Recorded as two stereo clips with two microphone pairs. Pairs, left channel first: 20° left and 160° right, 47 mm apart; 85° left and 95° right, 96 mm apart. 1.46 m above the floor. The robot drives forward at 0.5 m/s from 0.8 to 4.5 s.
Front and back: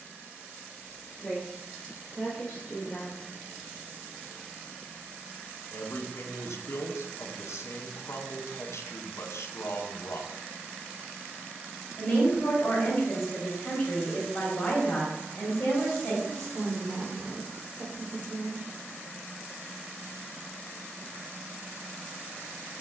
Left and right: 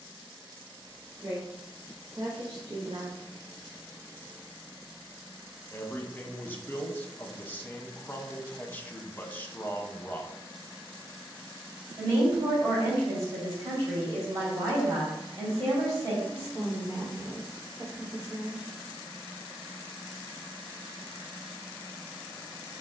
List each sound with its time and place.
1.2 s a woman speaking: 25° right, 1.2 m; by 3.2 s 85° right, 0.5 m
5.7 s a man speaking: 10° left, 0.6 m
12.0 s a woman speaking: 35° right, 2.0 m
16.2 s a woman speaking: 165° right, 1.6 m